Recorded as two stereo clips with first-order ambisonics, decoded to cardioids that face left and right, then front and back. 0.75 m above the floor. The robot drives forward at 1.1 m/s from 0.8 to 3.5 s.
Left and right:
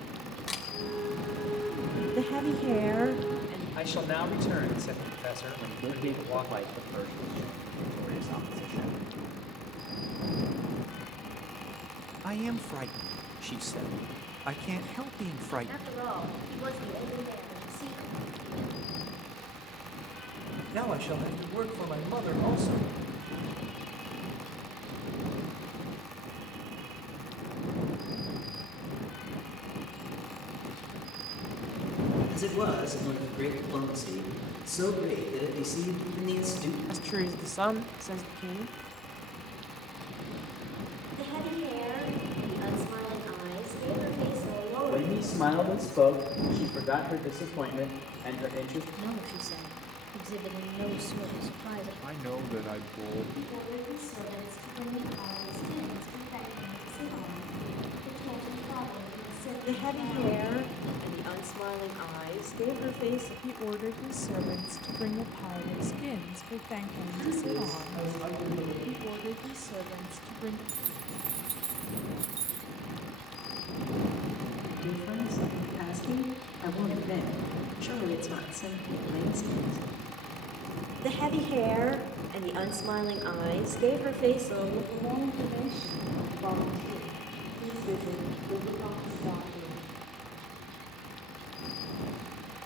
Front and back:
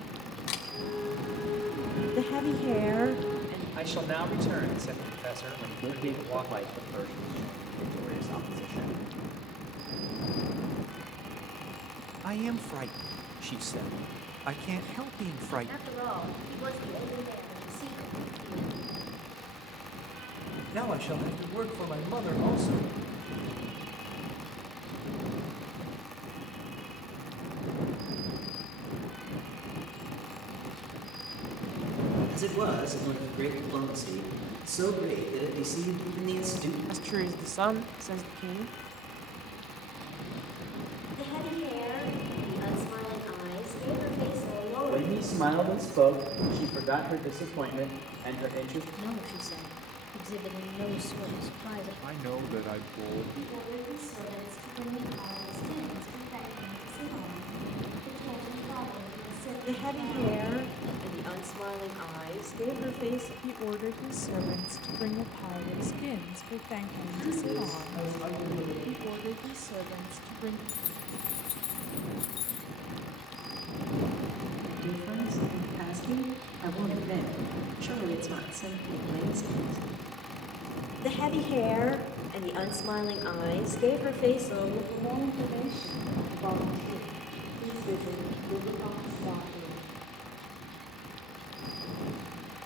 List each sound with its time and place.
0.5 s a camera shutter: 15° left, 1.9 m
2.1 s a woman speaking: 25° right, 0.9 m; by 3.6 s 165° right, 1.2 m
3.8 s a man speaking: 130° left, 3.5 m
5.6 s a man speaking: 120° right, 1.1 m
12.2 s a man speaking: 155° right, 0.5 m
15.7 s a woman speaking: 145° right, 4.5 m
20.7 s a man speaking: 110° right, 3.5 m
32.3 s a man speaking: straight behind, 6.5 m
36.9 s a woman speaking: 170° right, 0.6 m
41.2 s a woman speaking: 70° right, 9 m
44.9 s a man speaking: 170° left, 2.5 m
49.0 s a woman speaking: 85° right, 1.5 m
52.0 s a man speaking: 165° right, 0.8 m
53.3 s a woman speaking: 135° left, 8.5 m
59.7 s a woman speaking: 90° left, 1.3 m
63.4 s a woman speaking: 30° left, 0.6 m
67.0 s a woman speaking: 55° right, 6.5 m
68.8 s a woman speaking: 145° right, 0.8 m
70.7 s keys jangling: 55° right, 1.4 m
74.7 s a woman speaking: 145° left, 5 m
81.0 s a woman speaking: 70° right, 3 m
84.9 s a woman speaking: 135° right, 4 m